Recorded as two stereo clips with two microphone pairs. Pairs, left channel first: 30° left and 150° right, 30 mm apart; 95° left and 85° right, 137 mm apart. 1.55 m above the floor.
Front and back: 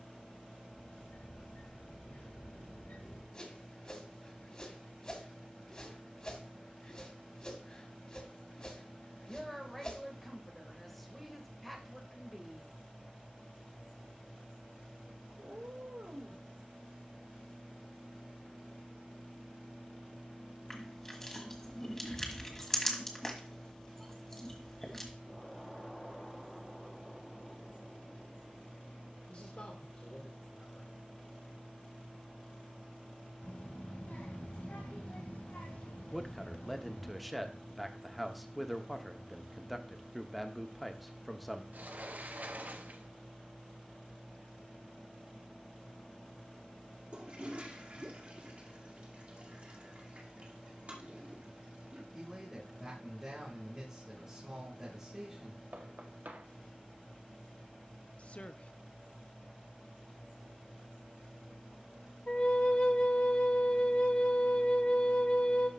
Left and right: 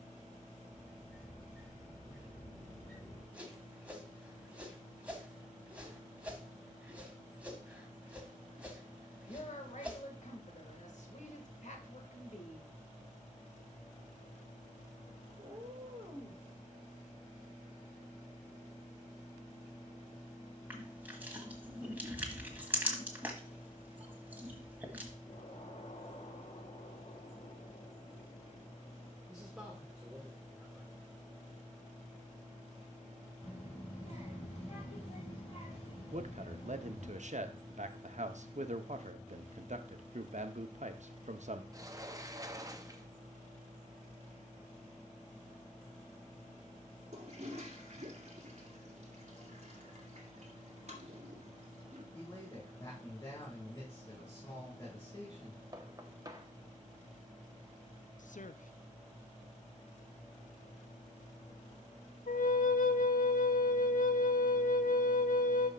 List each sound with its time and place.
0.7 s a sliding door: 25° left, 3.5 m
3.3 s a whoosh: 10° right, 1.8 m
9.2 s a woman speaking: 120° left, 1.9 m
15.4 s a cat meowing: 140° right, 4.5 m
20.7 s crushing: 25° right, 1.5 m
25.3 s an explosion: 125° left, 1.0 m
29.3 s a man speaking: 5° right, 1.8 m
33.4 s a child speaking: 55° left, 5.5 m
36.1 s a man speaking: 55° right, 0.8 m
41.7 s a sliding door: 145° right, 0.7 m
47.1 s a toilet flushing: 110° right, 1.7 m
52.1 s a man speaking: 160° left, 2 m
55.7 s knocking: 145° right, 1.0 m
58.2 s a woman speaking: 80° left, 0.6 m
62.3 s a flute: 85° left, 0.6 m